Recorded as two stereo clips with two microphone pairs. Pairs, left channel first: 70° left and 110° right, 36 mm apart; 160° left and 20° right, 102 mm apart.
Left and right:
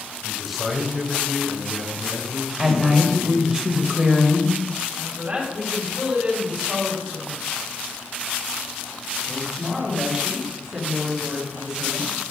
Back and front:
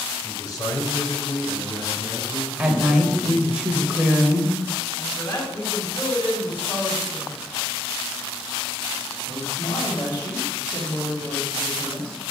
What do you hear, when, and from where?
0.2 s a man speaking: straight behind, 1.0 m; by 3.6 s 145° left, 3.5 m
2.6 s a woman speaking: 70° right, 0.9 m
5.0 s a man speaking: 145° right, 2.5 m
9.3 s a woman speaking: straight behind, 2.5 m